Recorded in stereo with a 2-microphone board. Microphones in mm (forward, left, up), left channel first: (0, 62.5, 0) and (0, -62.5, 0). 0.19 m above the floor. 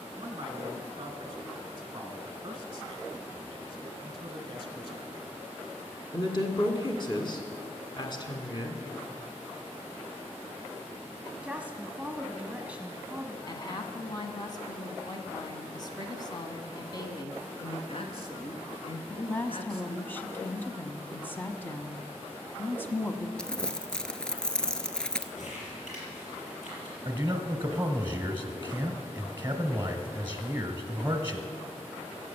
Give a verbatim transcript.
One by one, the conflicts to follow the first side until the guest returned. And the dead bird cases? Asked Henriette. Jasper followed the direction of the party. And after my husband and the boyfriend, in the spring of summer, and baby, when Maxine, and last, however, she came to them and sat down once more before. I do not look upon those years of camp and cabin life as years of hardship.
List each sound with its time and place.
0.2 s a man speaking: 35° right (ahead or behind), 2.5 m
6.1 s a woman speaking: 40° left (ahead or behind), 1.7 m
11.4 s a woman speaking: 10° right (ahead or behind), 1.6 m
13.5 s a woman speaking: 35° left (ahead or behind), 1.4 m
17.6 s a man speaking: 55° left (ahead or behind), 2.0 m
19.1 s a woman speaking: 15° left (ahead or behind), 1.0 m
23.4 s crumpling: 5° left (ahead or behind), 0.7 m
25.4 s crumpling: 70° left (ahead or behind), 5.5 m
27.1 s a man speaking: 20° right (ahead or behind), 1.0 m